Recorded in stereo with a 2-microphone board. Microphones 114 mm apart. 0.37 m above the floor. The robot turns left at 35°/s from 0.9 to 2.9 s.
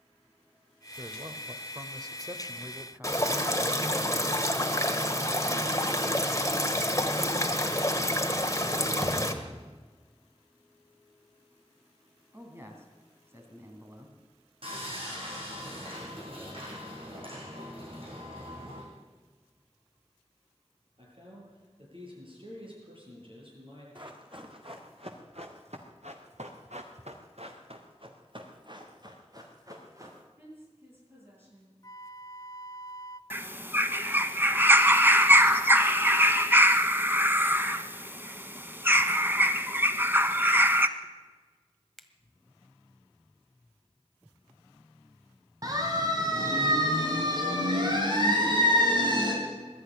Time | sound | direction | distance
1.0 | a man speaking | 85° right | 1.3 m
3.0 | dripping | 30° left (ahead or behind) | 1.6 m
9.0 | a thud | 50° right (ahead or behind) | 2.5 m
12.3 | a man speaking | 20° right (ahead or behind) | 3.5 m
14.6 | sawing | 55° right (ahead or behind) | 8 m
21.0 | a man speaking | 50° right (ahead or behind) | 8 m
23.9 | running footsteps | 45° right (ahead or behind) | 4.5 m
30.4 | a woman speaking | 20° right (ahead or behind) | 9.5 m
31.8 | a flute | 30° left (ahead or behind) | 0.6 m
33.3 | a bird | 20° right (ahead or behind) | 1.1 m
42.0 | a finger snap | centre (ahead or behind) | 1.6 m
45.6 | a siren | 35° right (ahead or behind) | 3.5 m